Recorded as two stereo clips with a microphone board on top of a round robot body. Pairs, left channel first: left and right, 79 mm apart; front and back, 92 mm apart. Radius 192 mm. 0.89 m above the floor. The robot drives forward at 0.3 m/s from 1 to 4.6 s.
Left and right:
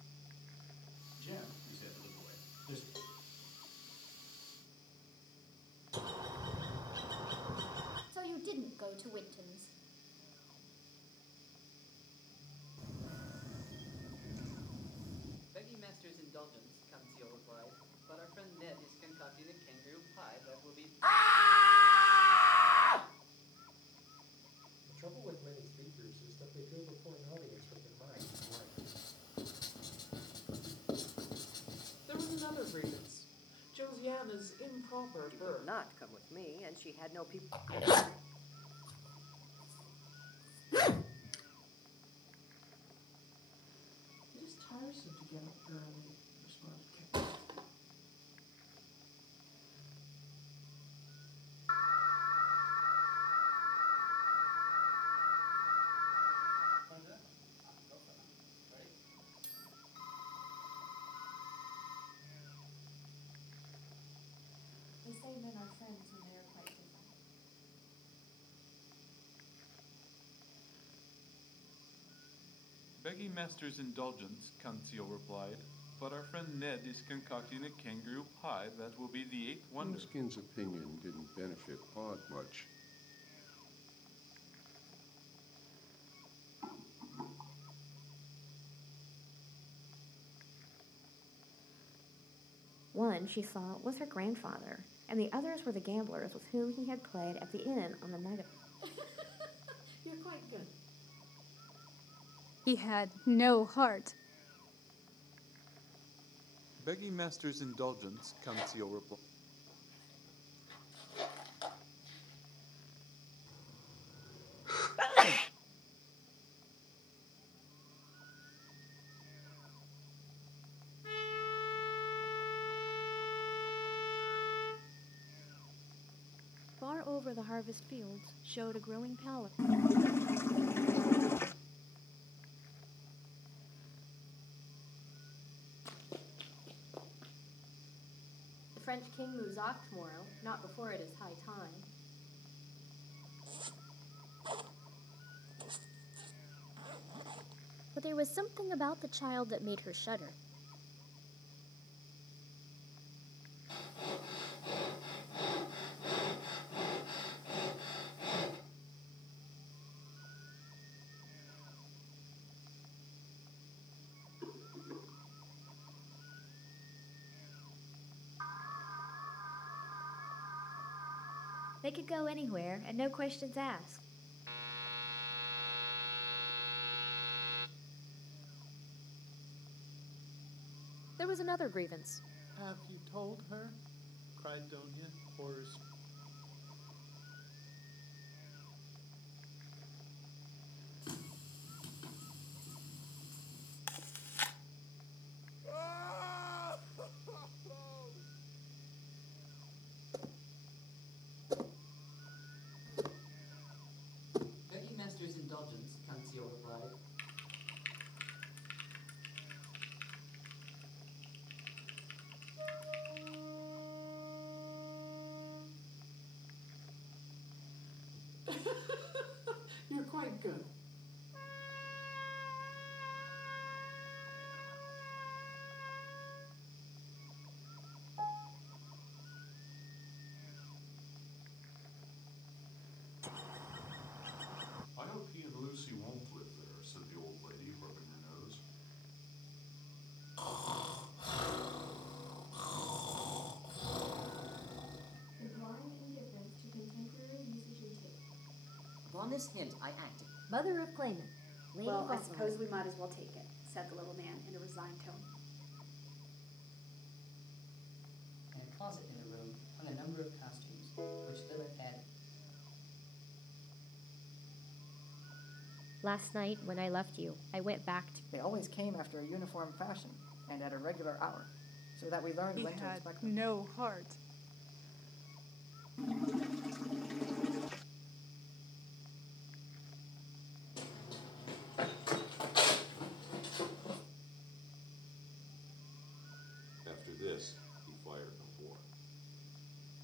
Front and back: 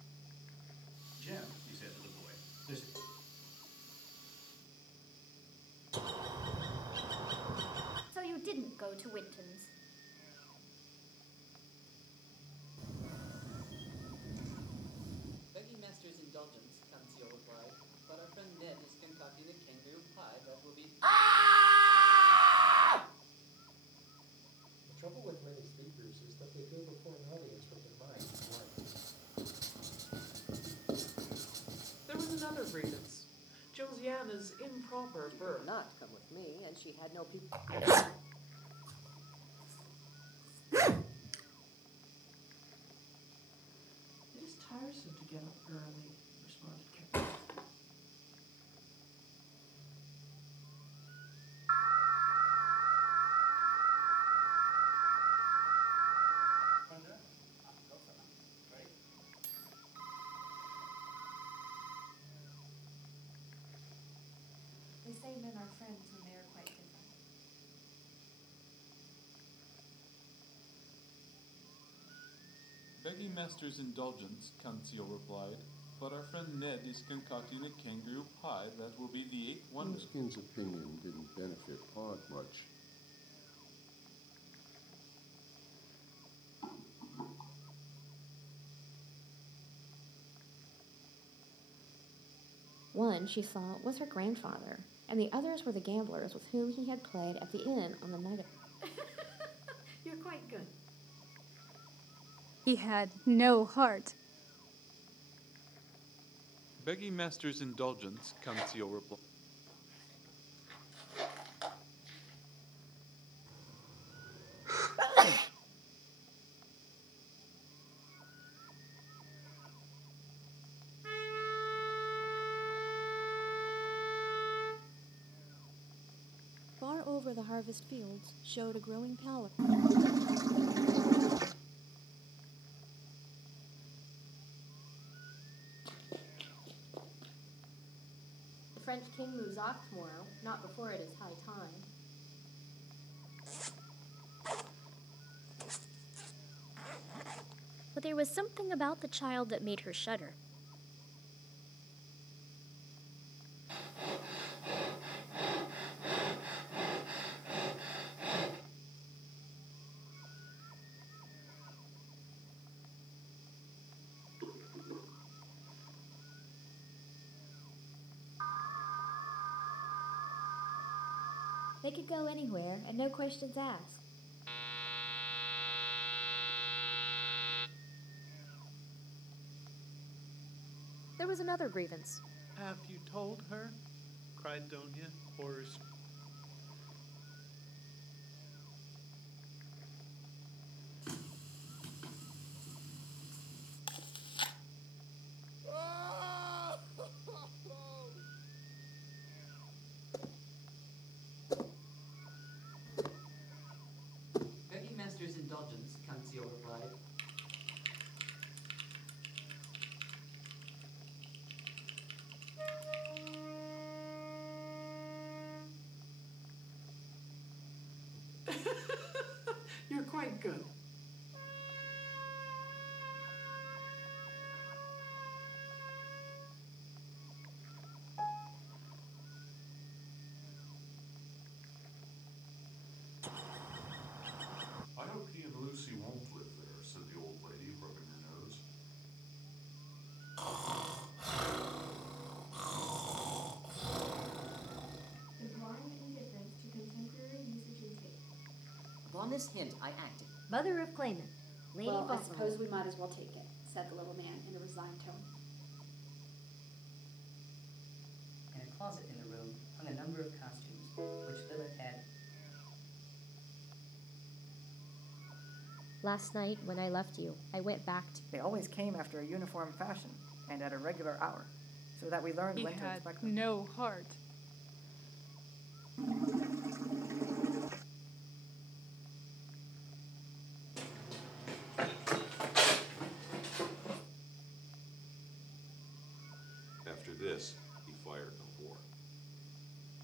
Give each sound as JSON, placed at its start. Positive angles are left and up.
{"t": 1.2, "sound": "a man speaking", "azimuth_deg": 95, "distance_m": 8.0}
{"t": 3.0, "sound": "a cowbell", "azimuth_deg": 60, "distance_m": 1.5}
{"t": 5.9, "sound": "a bird", "azimuth_deg": -135, "distance_m": 1.3}
{"t": 8.1, "sound": "a woman speaking", "azimuth_deg": -110, "distance_m": 3.0}
{"t": 12.8, "sound": "a camera shutter", "azimuth_deg": -135, "distance_m": 1.3}
{"t": 15.5, "sound": "a man speaking", "azimuth_deg": 165, "distance_m": 4.0}
{"t": 21.0, "sound": "a scream", "azimuth_deg": 140, "distance_m": 1.5}
{"t": 24.9, "sound": "a man speaking", "azimuth_deg": -150, "distance_m": 5.0}
{"t": 28.2, "sound": "writing", "azimuth_deg": 125, "distance_m": 2.0}
{"t": 32.1, "sound": "a woman speaking", "azimuth_deg": 80, "distance_m": 4.0}
{"t": 35.3, "sound": "a man speaking", "azimuth_deg": 25, "distance_m": 1.5}
{"t": 37.5, "sound": "a zipper", "azimuth_deg": 120, "distance_m": 1.2}
{"t": 44.3, "sound": "a woman speaking", "azimuth_deg": 90, "distance_m": 9.5}
{"t": 47.1, "sound": "a thud", "azimuth_deg": -70, "distance_m": 1.3}
{"t": 51.7, "sound": "an alarm", "azimuth_deg": 120, "distance_m": 4.0}
{"t": 56.9, "sound": "a bicycle bell", "azimuth_deg": -120, "distance_m": 4.5}
{"t": 60.0, "sound": "a phone ringing", "azimuth_deg": 110, "distance_m": 2.0}
{"t": 65.0, "sound": "a woman speaking", "azimuth_deg": 95, "distance_m": 6.5}
{"t": 66.7, "sound": "a finger snap", "azimuth_deg": 160, "distance_m": 2.5}
{"t": 73.0, "sound": "a man speaking", "azimuth_deg": 20, "distance_m": 1.7}
{"t": 79.8, "sound": "a man speaking", "azimuth_deg": 10, "distance_m": 1.3}
{"t": 86.6, "sound": "a rattle", "azimuth_deg": -40, "distance_m": 1.7}
{"t": 92.9, "sound": "a woman speaking", "azimuth_deg": -150, "distance_m": 1.2}
{"t": 98.5, "sound": "a giggle", "azimuth_deg": -105, "distance_m": 2.5}
{"t": 102.7, "sound": "a woman speaking", "azimuth_deg": 130, "distance_m": 0.5}
{"t": 106.8, "sound": "a man speaking", "azimuth_deg": -75, "distance_m": 0.9}
{"t": 108.2, "sound": "tearing paper", "azimuth_deg": 95, "distance_m": 7.5}
{"t": 113.5, "sound": "breathing", "azimuth_deg": 125, "distance_m": 1.6}
{"t": 115.0, "sound": "a sneeze", "azimuth_deg": 165, "distance_m": 0.7}
{"t": 121.0, "sound": "a trumpet", "azimuth_deg": 105, "distance_m": 4.5}
{"t": 126.8, "sound": "a woman speaking", "azimuth_deg": -165, "distance_m": 0.6}
{"t": 129.6, "sound": "a splash", "azimuth_deg": 140, "distance_m": 0.8}
{"t": 135.8, "sound": "running footsteps", "azimuth_deg": 40, "distance_m": 1.3}
{"t": 138.8, "sound": "a woman speaking", "azimuth_deg": 45, "distance_m": 2.0}
{"t": 143.5, "sound": "a zipper", "azimuth_deg": -90, "distance_m": 0.8}
{"t": 148.0, "sound": "a woman speaking", "azimuth_deg": -95, "distance_m": 0.5}
{"t": 153.7, "sound": "breathing", "azimuth_deg": 105, "distance_m": 5.0}
{"t": 164.4, "sound": "a rattle", "azimuth_deg": -155, "distance_m": 5.5}
{"t": 168.4, "sound": "an alarm", "azimuth_deg": -135, "distance_m": 3.0}
{"t": 171.8, "sound": "a woman speaking", "azimuth_deg": -5, "distance_m": 1.1}
{"t": 174.5, "sound": "a buzzer", "azimuth_deg": -65, "distance_m": 0.9}
{"t": 181.2, "sound": "a woman speaking", "azimuth_deg": 50, "distance_m": 0.6}
{"t": 182.6, "sound": "a man speaking", "azimuth_deg": -100, "distance_m": 1.4}
{"t": 191.0, "sound": "a running tap", "azimuth_deg": 80, "distance_m": 7.5}
{"t": 193.9, "sound": "chewing", "azimuth_deg": 25, "distance_m": 1.2}
{"t": 195.6, "sound": "crying", "azimuth_deg": 145, "distance_m": 0.7}
{"t": 200.1, "sound": "a whoosh", "azimuth_deg": -50, "distance_m": 1.0}
{"t": 204.6, "sound": "a man speaking", "azimuth_deg": 80, "distance_m": 9.5}
{"t": 207.2, "sound": "typing on a keyboard", "azimuth_deg": 160, "distance_m": 1.6}
{"t": 212.6, "sound": "a flute", "azimuth_deg": -80, "distance_m": 0.9}
{"t": 218.1, "sound": "a giggle", "azimuth_deg": -95, "distance_m": 3.5}
{"t": 221.3, "sound": "a trumpet", "azimuth_deg": 165, "distance_m": 2.5}
{"t": 228.2, "sound": "a piano", "azimuth_deg": -80, "distance_m": 1.3}
{"t": 233.2, "sound": "a bird", "azimuth_deg": -130, "distance_m": 0.9}
{"t": 235.0, "sound": "a man speaking", "azimuth_deg": 115, "distance_m": 6.5}
{"t": 240.4, "sound": "snoring", "azimuth_deg": 90, "distance_m": 6.0}
{"t": 245.4, "sound": "a woman speaking", "azimuth_deg": 70, "distance_m": 9.0}
{"t": 249.1, "sound": "a man speaking", "azimuth_deg": -130, "distance_m": 3.0}
{"t": 250.5, "sound": "a woman speaking", "azimuth_deg": -85, "distance_m": 1.3}
{"t": 251.8, "sound": "a woman speaking", "azimuth_deg": -150, "distance_m": 3.5}
{"t": 258.5, "sound": "a man speaking", "azimuth_deg": 70, "distance_m": 6.5}
{"t": 261.0, "sound": "a piano", "azimuth_deg": 130, "distance_m": 0.6}
{"t": 266.0, "sound": "a woman speaking", "azimuth_deg": -30, "distance_m": 0.7}
{"t": 268.3, "sound": "a man speaking", "azimuth_deg": 110, "distance_m": 1.5}
{"t": 272.6, "sound": "a woman speaking", "azimuth_deg": -60, "distance_m": 1.0}
{"t": 276.0, "sound": "a splash", "azimuth_deg": 175, "distance_m": 0.7}
{"t": 280.8, "sound": "running footsteps", "azimuth_deg": 90, "distance_m": 9.5}
{"t": 286.9, "sound": "a man speaking", "azimuth_deg": -95, "distance_m": 3.5}